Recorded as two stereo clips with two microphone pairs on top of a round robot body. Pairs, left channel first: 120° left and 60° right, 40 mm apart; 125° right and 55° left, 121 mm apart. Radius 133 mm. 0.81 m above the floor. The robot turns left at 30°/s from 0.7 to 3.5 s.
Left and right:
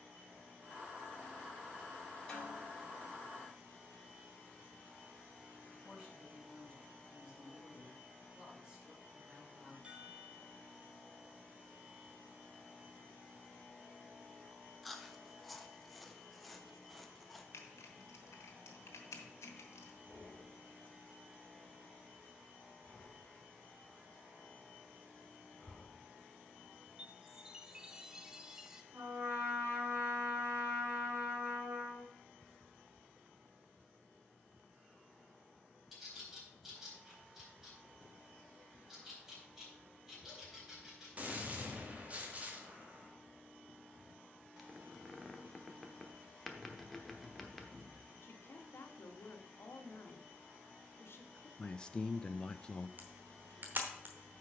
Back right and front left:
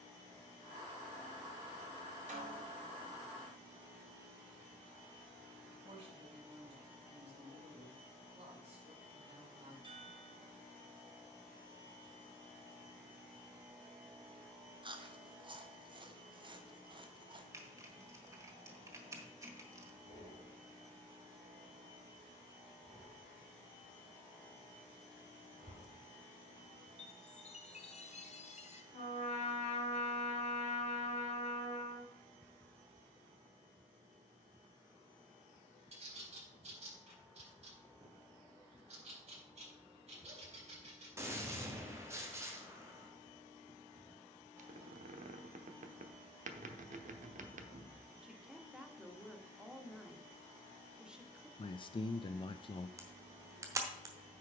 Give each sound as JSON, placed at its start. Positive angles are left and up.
{"t": 2.3, "sound": "a snare drum", "azimuth_deg": 55, "distance_m": 5.5}
{"t": 5.7, "sound": "a woman speaking", "azimuth_deg": 25, "distance_m": 5.5}
{"t": 9.8, "sound": "a chime", "azimuth_deg": 10, "distance_m": 5.0}
{"t": 14.8, "sound": "chewing", "azimuth_deg": 40, "distance_m": 1.2}
{"t": 17.5, "sound": "typing on a keyboard", "azimuth_deg": 125, "distance_m": 1.2}
{"t": 20.0, "sound": "breathing", "azimuth_deg": 55, "distance_m": 5.5}
{"t": 27.0, "sound": "a chime", "azimuth_deg": -135, "distance_m": 1.0}
{"t": 28.9, "sound": "a trumpet", "azimuth_deg": -95, "distance_m": 3.5}
{"t": 35.9, "sound": "a bird", "azimuth_deg": 25, "distance_m": 4.5}
{"t": 41.2, "sound": "a gunshot", "azimuth_deg": 0, "distance_m": 2.5}
{"t": 44.6, "sound": "a squeak", "azimuth_deg": 35, "distance_m": 0.9}
{"t": 48.2, "sound": "a woman speaking", "azimuth_deg": 130, "distance_m": 1.6}
{"t": 51.6, "sound": "a man speaking", "azimuth_deg": 180, "distance_m": 0.5}
{"t": 53.0, "sound": "a camera shutter", "azimuth_deg": -15, "distance_m": 1.0}